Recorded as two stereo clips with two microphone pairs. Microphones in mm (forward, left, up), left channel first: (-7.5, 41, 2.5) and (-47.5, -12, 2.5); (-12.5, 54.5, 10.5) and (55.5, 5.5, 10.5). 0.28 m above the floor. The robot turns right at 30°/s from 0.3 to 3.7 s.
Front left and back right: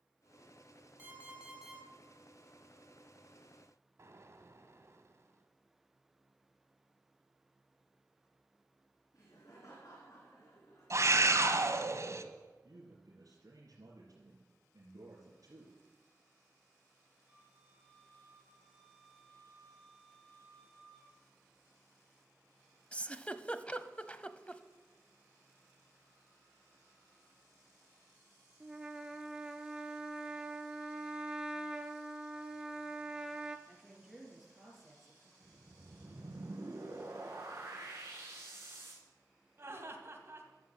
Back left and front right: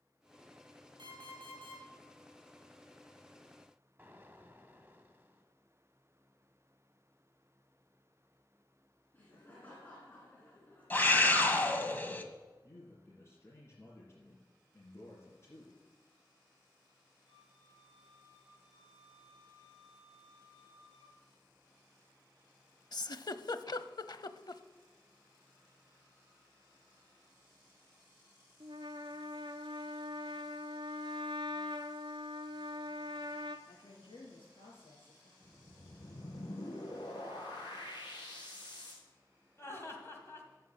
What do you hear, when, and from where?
1.0 s an alarm clock: 60° right, 4 m; by 1.8 s 35° right, 4 m
4.0 s an explosion: 100° right, 1.5 m
9.1 s laughter: 75° left, 2.5 m
10.9 s a scream: 150° right, 1.6 m
12.6 s a man speaking: 160° right, 3.5 m
17.3 s a flute: 165° left, 4.5 m
22.9 s a giggle: 120° left, 0.5 m
28.6 s a trumpet: 50° right, 0.9 m
33.7 s a woman speaking: 145° left, 5.5 m
35.4 s a whoosh: 175° left, 4 m
39.6 s laughter: 165° right, 1.9 m